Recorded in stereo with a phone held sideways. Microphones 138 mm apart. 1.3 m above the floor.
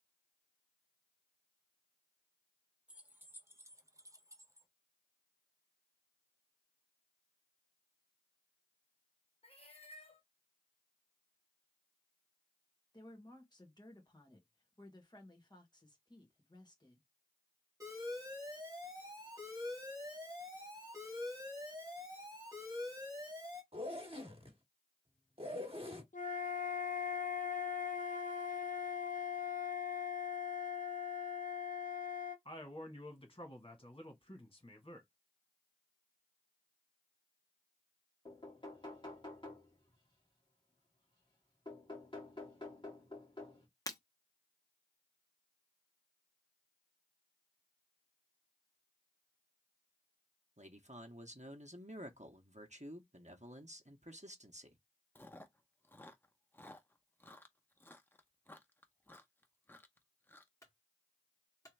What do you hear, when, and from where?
2.9 s keys jangling: 10° right (ahead or behind), 0.7 m; by 4.7 s 20° right (ahead or behind), 0.7 m
9.4 s a cat meowing: 45° left (ahead or behind), 1.1 m
12.9 s a woman speaking: 30° left (ahead or behind), 1.7 m
17.8 s an alarm: 25° right (ahead or behind), 1.7 m
23.7 s a zipper: 40° right (ahead or behind), 1.1 m
26.1 s a flute: 70° left (ahead or behind), 0.9 m
32.5 s a man speaking: 40° left (ahead or behind), 1.3 m
38.2 s knocking: 35° left (ahead or behind), 2 m
43.9 s breaking glass: 25° left (ahead or behind), 0.8 m
50.6 s a man speaking: 55° right (ahead or behind), 0.7 m
55.1 s chewing: 15° left (ahead or behind), 0.6 m
60.6 s a clunk: 25° left (ahead or behind), 1.9 m